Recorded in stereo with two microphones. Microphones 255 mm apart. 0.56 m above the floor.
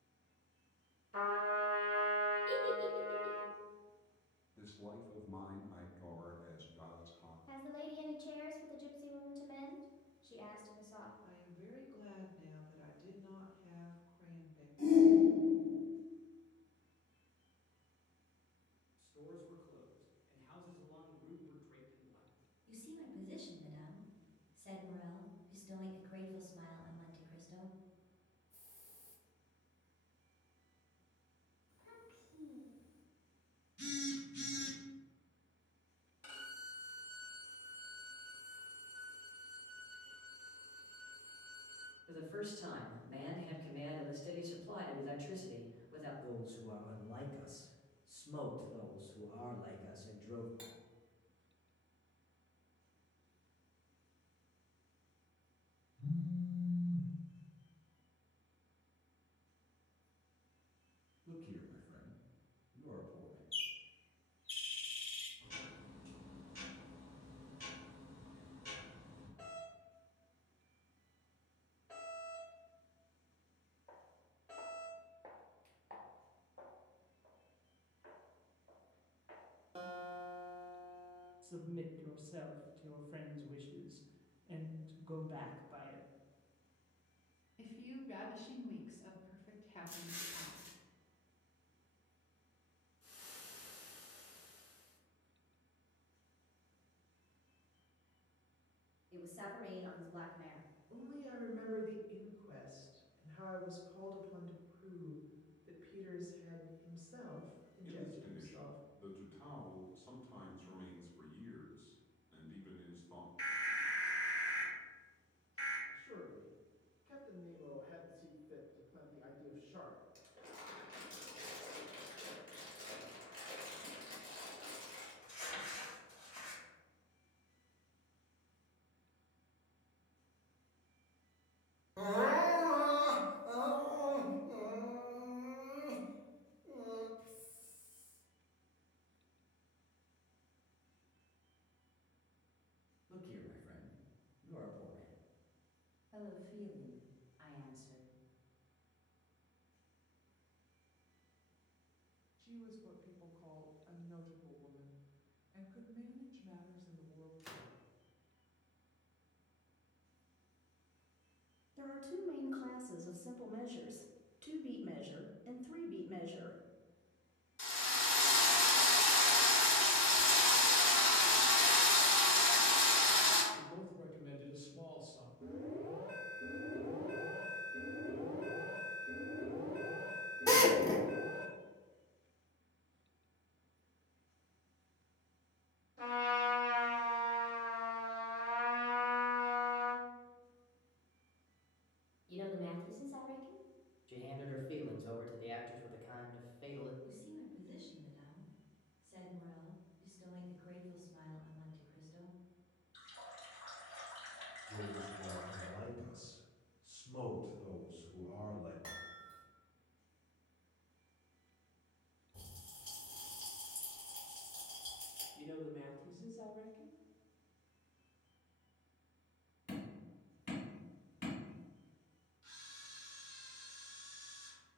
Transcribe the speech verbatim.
This life of mine I guard as God's heart. Has the lady any chairs for the gypsy woman to mend? She asked in a soft voice. I am very glad now that I did not have cranberries. Stores were closed, and houses along the route were draped in white. You see my position, madame, said Morel, bestowing a grateful smile on Monte Cristo. For the first time, man had command of a steady supply of electricity without those who are unlike us, smoked those who are like us, and drove. Look here, my friend. You are a poor man. Submit yourself to your friend's wishes and go back by it. A few ravishing weeks of perfect happiness passed. It was Savareen on his black mare. Only I remember the inquest and how I was called upon to prove that Peters had himself injected himself. The Tutau sometimes remains for years, and even is thought. Surely, Captain Nemo hadn't seen fit to plant the idea of shark. Look here, my friend. You are a poor man. Fellow feeling, I answered. She was what people call a notable woman, and could manage matters in the world. There are two main classes of simple measures, two-beat measure and three-beat measure. You know the Matthewsons, I reckon? She handed her feelings over to the actors with a kind of fatal... You see my position, madame, said Morel, bestowing a grateful smile on Monte Cristo. Those who are unlike us, smote those who are like us. You know the Matthewsons, I reckon?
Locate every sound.
1.1 s a trumpet: 70° right (ahead or behind), 1.2 m
2.5 s a giggle: 40° right (ahead or behind), 1.3 m
4.5 s a man speaking: 10° left (ahead or behind), 0.6 m
7.5 s a woman speaking: 15° left (ahead or behind), 0.6 m
11.2 s a woman speaking: 35° left (ahead or behind), 1.4 m
14.8 s a shout: 55° left (ahead or behind), 1.6 m
19.0 s a man speaking: 55° left (ahead or behind), 1.4 m
22.7 s a woman speaking: 45° right (ahead or behind), 1.7 m
28.5 s a hiss: 25° left (ahead or behind), 1.0 m
31.7 s a child speaking: 85° right, 1.8 m
33.8 s a phone buzzing: 45° right (ahead or behind), 0.9 m
36.2 s a violin: 60° left (ahead or behind), 0.9 m
42.1 s a man speaking: 65° right (ahead or behind), 1.8 m
46.2 s a man speaking: 35° left (ahead or behind), 0.8 m
50.6 s cutlery clinking: 5° right (ahead or behind), 1.0 m
56.0 s a phone buzzing: 20° left (ahead or behind), 1.3 m
61.2 s a man speaking: 35° right (ahead or behind), 1.9 m
63.5 s a bird: 35° left (ahead or behind), 1.2 m
65.4 s ticking: 85° right, 1.4 m
69.4 s a doorbell: 10° left (ahead or behind), 1.2 m
73.9 s footsteps: 30° left (ahead or behind), 0.9 m; by 79.4 s 55° right (ahead or behind), 2.5 m
79.8 s a guitar: 25° right (ahead or behind), 0.5 m
81.4 s a woman speaking: 20° right (ahead or behind), 0.6 m
87.6 s a woman speaking: 30° left (ahead or behind), 0.8 m
89.9 s an explosion: 5° right (ahead or behind), 0.7 m
93.0 s frying: 70° left (ahead or behind), 0.7 m
99.1 s a woman speaking: 25° right (ahead or behind), 1.4 m
100.9 s a woman speaking: 50° right (ahead or behind), 1.3 m
107.8 s a man speaking: 10° left (ahead or behind), 1.0 m
113.4 s an alarm: 60° left (ahead or behind), 1.2 m
115.9 s a man speaking: 40° right (ahead or behind), 1.6 m
120.2 s crumpling: 35° right (ahead or behind), 1.2 m
125.2 s crumpling: 30° left (ahead or behind), 1.4 m
132.0 s crying: 10° right (ahead or behind), 0.7 m
137.2 s a hiss: 35° left (ahead or behind), 0.7 m
143.1 s a man speaking: 5° left (ahead or behind), 1.2 m
146.1 s a woman speaking: 15° right (ahead or behind), 1.1 m
152.4 s a woman speaking: 15° right (ahead or behind), 0.7 m
157.4 s a gunshot: centre (ahead or behind), 0.6 m
161.8 s a woman speaking: 30° right (ahead or behind), 0.7 m
167.6 s a drill: 50° left (ahead or behind), 0.8 m
173.5 s a man speaking: 20° left (ahead or behind), 1.0 m
175.4 s an alarm: 40° right (ahead or behind), 0.8 m
180.5 s a drill: 15° left (ahead or behind), 0.6 m
186.0 s a trumpet: 40° right (ahead or behind), 1.9 m
192.3 s a woman speaking: 55° left (ahead or behind), 2.0 m
194.1 s a man speaking: 20° left (ahead or behind), 0.8 m
197.0 s a woman speaking: 65° right (ahead or behind), 1.6 m
202.9 s a running tap: 70° left (ahead or behind), 1.5 m
204.7 s a man speaking: 35° left (ahead or behind), 1.1 m
208.8 s a chime: 20° right (ahead or behind), 1.3 m
212.3 s a pop: 65° right (ahead or behind), 1.9 m
215.3 s a woman speaking: 30° left (ahead or behind), 0.7 m
219.7 s hammering: 45° left (ahead or behind), 1.9 m
222.4 s a camera shutter: 70° right (ahead or behind), 1.0 m